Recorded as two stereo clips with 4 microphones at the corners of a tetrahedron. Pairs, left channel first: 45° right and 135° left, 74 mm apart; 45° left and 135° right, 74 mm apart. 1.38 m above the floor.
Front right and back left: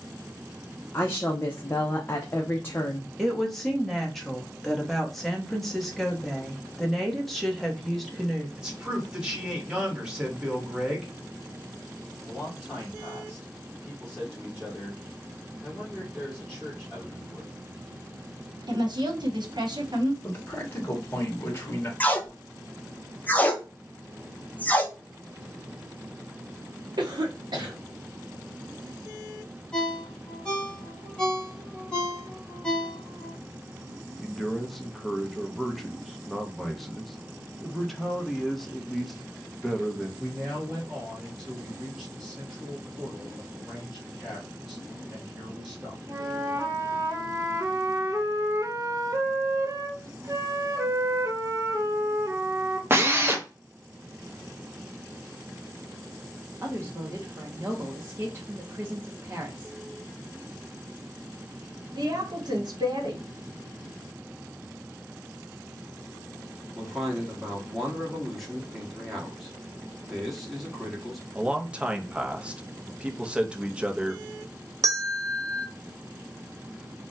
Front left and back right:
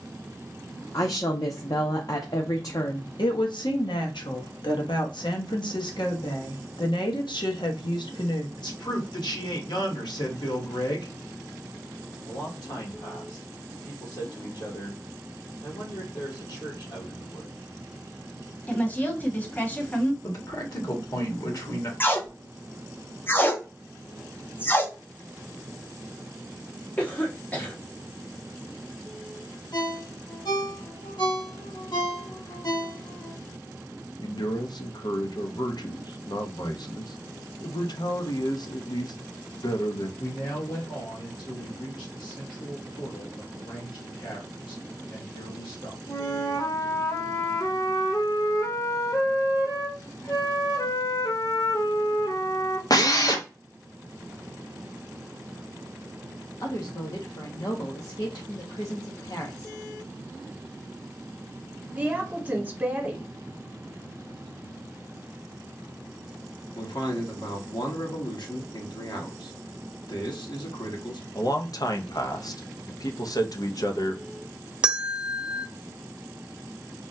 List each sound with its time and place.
0.9 s a woman speaking: 10° left, 0.5 m
3.2 s a woman speaking: 40° left, 1.0 m
8.6 s a man speaking: 55° left, 1.4 m
12.2 s a man speaking: 35° left, 2 m
18.7 s a woman speaking: 115° left, 1.0 m
20.2 s a man speaking: 15° left, 1.3 m
22.0 s tape being pulled: 10° left, 0.6 m
27.0 s a cough: 110° left, 0.7 m
29.7 s a ringtone: 35° left, 1.4 m
34.2 s a man speaking: 40° left, 0.6 m
40.2 s a man speaking: 45° left, 1.1 m
46.1 s a flute: 80° left, 1.0 m
52.9 s a drill: 75° left, 0.7 m
56.6 s a woman speaking: 70° left, 0.7 m
62.0 s a woman speaking: 155° left, 1.2 m
66.8 s a man speaking: 45° left, 1.3 m
71.3 s a man speaking: 60° left, 0.6 m
74.8 s a bell: 150° left, 0.6 m